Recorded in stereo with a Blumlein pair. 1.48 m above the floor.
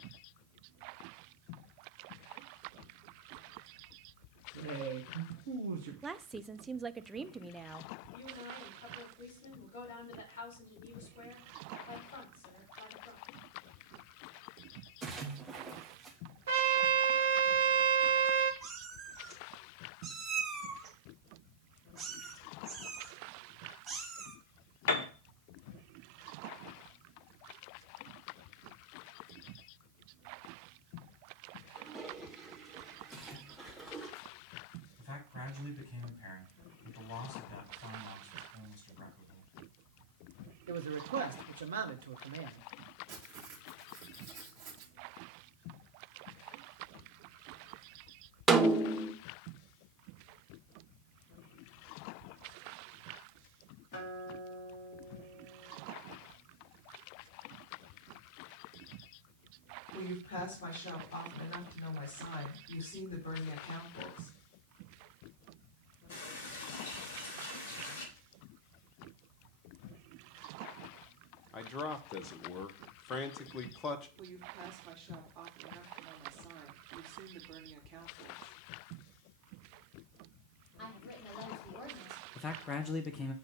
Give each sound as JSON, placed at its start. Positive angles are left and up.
{"t": 4.5, "sound": "a woman speaking", "azimuth_deg": -60, "distance_m": 1.2}
{"t": 6.0, "sound": "a woman speaking", "azimuth_deg": -15, "distance_m": 0.5}
{"t": 8.1, "sound": "a woman speaking", "azimuth_deg": 55, "distance_m": 5.5}
{"t": 15.0, "sound": "a splash", "azimuth_deg": -10, "distance_m": 1.8}
{"t": 16.5, "sound": "a trumpet", "azimuth_deg": -65, "distance_m": 1.3}
{"t": 18.6, "sound": "a cat meowing", "azimuth_deg": -20, "distance_m": 2.0}
{"t": 24.9, "sound": "a piano", "azimuth_deg": 60, "distance_m": 1.1}
{"t": 31.8, "sound": "a toilet flushing", "azimuth_deg": 0, "distance_m": 2.0}
{"t": 33.1, "sound": "a splash", "azimuth_deg": 5, "distance_m": 2.5}
{"t": 35.0, "sound": "a man speaking", "azimuth_deg": 35, "distance_m": 6.5}
{"t": 40.7, "sound": "a man speaking", "azimuth_deg": -65, "distance_m": 0.8}
{"t": 43.1, "sound": "writing", "azimuth_deg": -30, "distance_m": 2.5}
{"t": 48.5, "sound": "a snare drum", "azimuth_deg": -15, "distance_m": 0.8}
{"t": 53.9, "sound": "a guitar", "azimuth_deg": 40, "distance_m": 3.5}
{"t": 59.9, "sound": "a woman speaking", "azimuth_deg": 55, "distance_m": 4.0}
{"t": 66.1, "sound": "a running tap", "azimuth_deg": 55, "distance_m": 4.0}
{"t": 71.5, "sound": "a man speaking", "azimuth_deg": 30, "distance_m": 1.1}
{"t": 74.2, "sound": "a woman speaking", "azimuth_deg": -40, "distance_m": 2.5}
{"t": 80.8, "sound": "a woman speaking", "azimuth_deg": 15, "distance_m": 4.0}
{"t": 82.3, "sound": "a man speaking", "azimuth_deg": 25, "distance_m": 0.9}